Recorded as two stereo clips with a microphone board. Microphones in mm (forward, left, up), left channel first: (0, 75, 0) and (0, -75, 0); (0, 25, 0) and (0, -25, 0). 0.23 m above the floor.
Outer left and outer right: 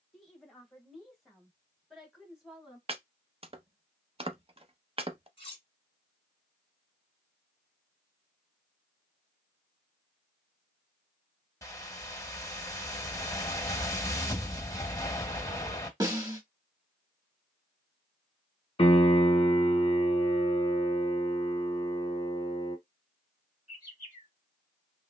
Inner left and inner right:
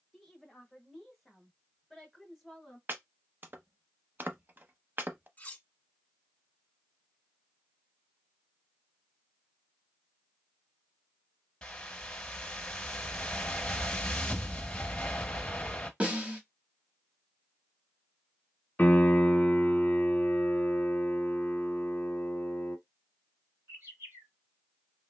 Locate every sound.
0.1 s a woman speaking: 5° left (ahead or behind), 1.7 m; by 2.8 s 5° right (ahead or behind), 1.7 m
2.9 s chopping: 40° right (ahead or behind), 0.6 m
5.4 s cutlery clinking: 35° left (ahead or behind), 1.0 m
11.6 s a whoosh: 20° left (ahead or behind), 0.8 m
16.0 s a snare drum: 25° right (ahead or behind), 1.3 m
18.8 s a piano: 35° left (ahead or behind), 0.7 m
23.7 s a bird: 55° right (ahead or behind), 2 m